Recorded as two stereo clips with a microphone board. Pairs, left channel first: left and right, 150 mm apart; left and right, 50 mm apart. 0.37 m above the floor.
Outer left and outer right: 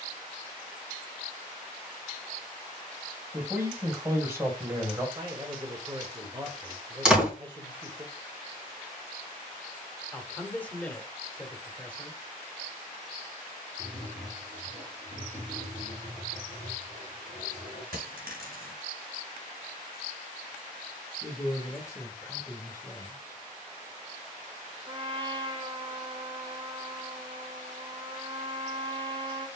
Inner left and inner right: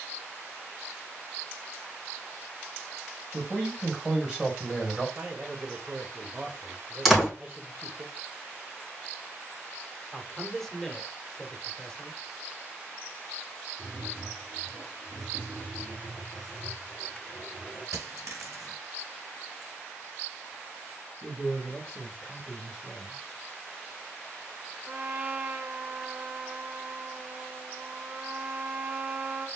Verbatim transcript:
Before you can call yourself a man adult. I have a good authority in Boston. I should be careful. I'll come this minute, said the professor. You're doing an excellent copy, my friend.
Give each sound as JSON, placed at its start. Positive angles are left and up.
{"t": 3.3, "sound": "a man speaking", "side_deg": -15, "distance_m": 2.5}
{"t": 5.2, "sound": "a man speaking", "side_deg": -30, "distance_m": 1.0}
{"t": 7.0, "sound": "a door slam", "side_deg": -5, "distance_m": 3.0}
{"t": 10.1, "sound": "a man speaking", "side_deg": 10, "distance_m": 1.0}
{"t": 13.8, "sound": "tapping", "side_deg": -45, "distance_m": 3.0}
{"t": 17.9, "sound": "a dropped coin", "side_deg": -80, "distance_m": 1.6}
{"t": 21.2, "sound": "a man speaking", "side_deg": 20, "distance_m": 0.9}
{"t": 24.9, "sound": "a trumpet", "side_deg": -35, "distance_m": 0.8}